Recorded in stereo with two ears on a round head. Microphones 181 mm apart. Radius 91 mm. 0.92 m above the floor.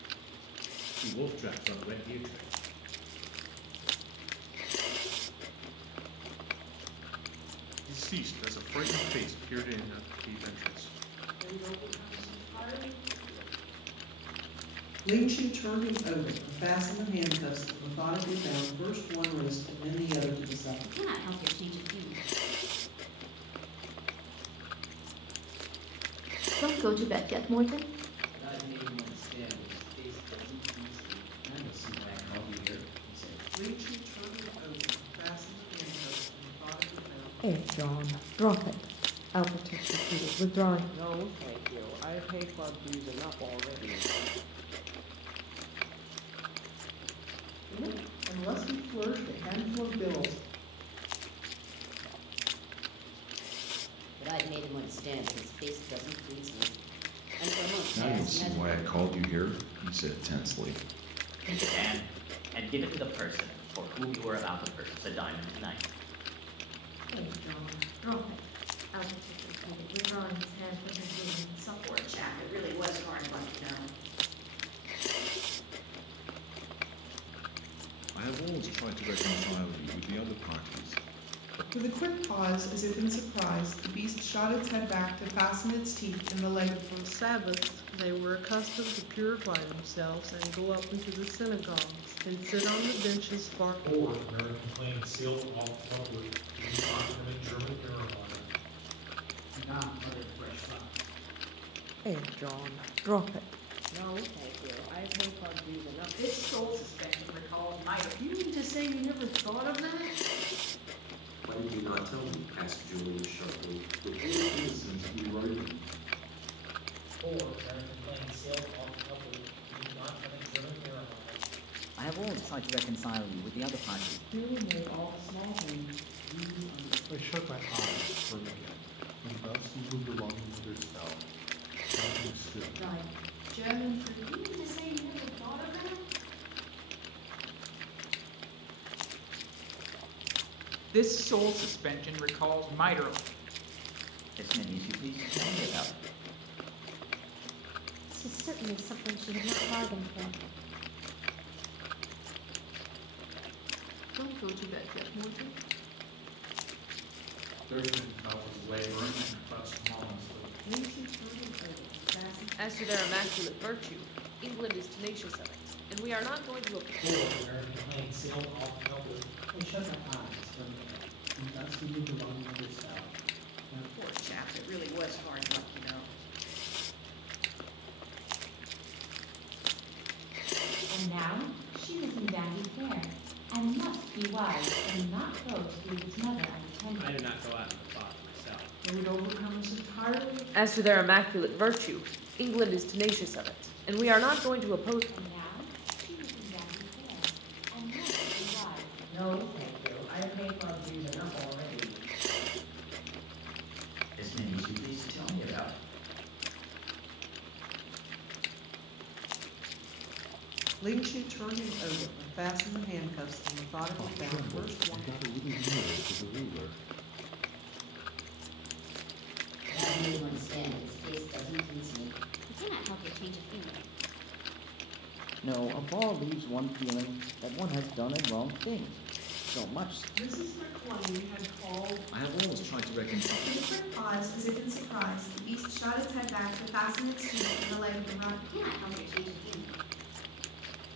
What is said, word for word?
See wolf tracks on the Red Deer Trail. Deceased as a frightened face peered in at the cave entrance. Ling Chu turned him over and fastened the handcuffs that methodically bound first one wrist and then the other to the side. You cannot help your change of humor. Don't go to bed yet, Morton. I thought maybe you understand this face doesn't easily. I don't see why I called you here, he said. Ling Chu turned him over and fastened the handcuffs and methodically bound. Hey, John, drop it. I'll protect you, Peter. Withdrawing. No, thank you. I paid club dues enough already. Unless we flourished a handful of bills. But I've made him understand that his face doesn't please me. And for months now you'll see why I called you here, he said tensely. Take it, Dan, and give it to the person for whom you were about to purchase a diamond tonight. Hey, John, drop it. I'll protect you, Peter, withdrawing his hand from his wound. Some poor chap, it really was hard luck, you know. I have always tried to reconcile you with the other parties. With a quick pause, as if in surprise, the beast shot its head back to fasten its teeth in the leg. On Sabbaths, they were accustomed to purify themselves and go up into the synagogues and sit on the benches far forward. American plane sailed off upward to meet oncoming German airliner. Now, mother fresh fun. Hey, John, drop it. No, thank you. I paid club dues enough. This soul suspension recalls my... You mean to say you never thought of that? Why did you not tell me? Asked Julius sharply. The border's innocent, we were open. Four American planes sailed off upward to meet oncoming German airliner. I have always tried to reconcile you with the other parties. Clearly made all the small things easy on you. I shut my eyes for him again, and thus moved along the winter snow, counting still. Right. German fruit. You mean to say you never thought of that? This soul suspension recalls mightily. Miss Minnies, you please tell me about it. This is certainly something she had not bargained for. Don't go to bed yet, Morton. Thurston felt his laboring and clutched ominously. Ling Chu turned him over and fastened. As to their immaculate virtue, England is tenacious of it, and we are not going to... Four American planes sailed off upward. I shut my eyes for a minute, and thus we moved along the winter snow. Now, poor chap, it really was hard luck, you know. And now, she was in Vanity Fair, and must be wise and not go to leave his mother unattended. I do not go out in the fog myself. It would overcome us entirely. As to their immaculate virtue, England is tenacious of it, and we are not going to oppose... And now, she was in Vanity Fair, and must be wise. No, thank you. I have paid club dues enough already. Miss Minnies, you please tell me about it. Ling Chu turned him over and fastened the handcuffs and methodically bound first one. I got a little nearer to the ruler. But I've made him understand that his face doesn't please me. You cannot help your change of humor. No, a ball leaves one feeling that one has done a wrong thing. So much. Missus McLean had called. I have always tried to reconcile. With a quick pause, as if in surprise, the beast shot its head back to fasten its teeth in the leg of the runner. You cannot help your change of humor.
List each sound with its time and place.
1.0 s a man speaking: 50° left (ahead or behind), 1.0 m
7.9 s a man speaking: 60° right (ahead or behind), 1.0 m
11.4 s a woman speaking: 35° left (ahead or behind), 3 m
15.1 s a woman speaking: 40° left (ahead or behind), 2.5 m
20.8 s a woman speaking: 55° right (ahead or behind), 1.2 m
26.6 s a woman speaking: 5° right (ahead or behind), 1.1 m
28.3 s a woman speaking: 60° right (ahead or behind), 2.5 m
31.4 s a man speaking: 35° left (ahead or behind), 2 m
33.5 s a woman speaking: 65° right (ahead or behind), 2 m
37.4 s a woman speaking: 25° left (ahead or behind), 0.6 m
40.9 s a woman speaking: 25° right (ahead or behind), 0.8 m
47.7 s a woman speaking: 15° left (ahead or behind), 2 m
54.2 s a woman speaking: 35° right (ahead or behind), 1.0 m
58.0 s a man speaking: 40° right (ahead or behind), 1.0 m
61.5 s a man speaking: 10° right (ahead or behind), 1.7 m
67.1 s a woman speaking: 65° left (ahead or behind), 1.5 m
71.8 s a woman speaking: 60° right (ahead or behind), 3.5 m
78.2 s a man speaking: 50° left (ahead or behind), 0.8 m
81.7 s a woman speaking: 40° left (ahead or behind), 1.4 m
86.9 s a woman speaking: 60° right (ahead or behind), 0.7 m
93.8 s a man speaking: 80° right, 4 m
99.5 s a man speaking: 80° left, 2.0 m
102.0 s a woman speaking: 15° right (ahead or behind), 0.5 m
103.9 s a woman speaking: 40° right (ahead or behind), 0.7 m
106.2 s a woman speaking: 65° left (ahead or behind), 2 m
108.2 s a woman speaking: 55° right (ahead or behind), 1.7 m
111.5 s a man speaking: 65° left (ahead or behind), 2 m
114.0 s a man speaking: 30° right (ahead or behind), 2.5 m
117.2 s a man speaking: 35° right (ahead or behind), 3.5 m
122.0 s a man speaking: 10° left (ahead or behind), 0.9 m
124.3 s a woman speaking: 50° left (ahead or behind), 1.2 m
127.1 s a man speaking: 10° left (ahead or behind), 1.2 m
132.8 s a woman speaking: 60° right (ahead or behind), 2 m
134.3 s a woman speaking: 35° right (ahead or behind), 4 m
140.9 s a woman speaking: 70° right (ahead or behind), 0.9 m
144.4 s a man speaking: 5° right (ahead or behind), 1.0 m
148.1 s a woman speaking: 5° right (ahead or behind), 0.7 m
154.2 s a woman speaking: 55° left (ahead or behind), 1.0 m
157.7 s a man speaking: 65° right (ahead or behind), 3 m
160.7 s a woman speaking: 50° left (ahead or behind), 1.0 m
162.6 s a woman speaking: centre (ahead or behind), 0.9 m
167.0 s a man speaking: 75° right (ahead or behind), 3 m
169.5 s a man speaking: 30° right (ahead or behind), 1.9 m
174.0 s a woman speaking: 50° left (ahead or behind), 1.2 m
180.9 s a woman speaking: 20° right (ahead or behind), 2 m
187.0 s a man speaking: 40° right (ahead or behind), 0.8 m
188.8 s a woman speaking: 70° right (ahead or behind), 1.3 m
190.6 s a woman speaking: 15° right (ahead or behind), 0.7 m
195.1 s a woman speaking: 30° left (ahead or behind), 1.8 m
199.1 s a woman speaking: 40° left (ahead or behind), 4.5 m
204.2 s a man speaking: 70° left (ahead or behind), 3 m
210.8 s a woman speaking: centre (ahead or behind), 1.4 m
214.0 s a man speaking: 30° left (ahead or behind), 0.6 m
219.7 s a woman speaking: 25° left (ahead or behind), 4 m
222.5 s a woman speaking: 30° left (ahead or behind), 0.9 m
225.4 s a man speaking: 25° left (ahead or behind), 0.6 m
230.2 s a woman speaking: centre (ahead or behind), 3 m
232.1 s a man speaking: 55° left (ahead or behind), 1.1 m
233.5 s a woman speaking: 75° left (ahead or behind), 2.5 m
238.4 s a woman speaking: 70° left (ahead or behind), 3 m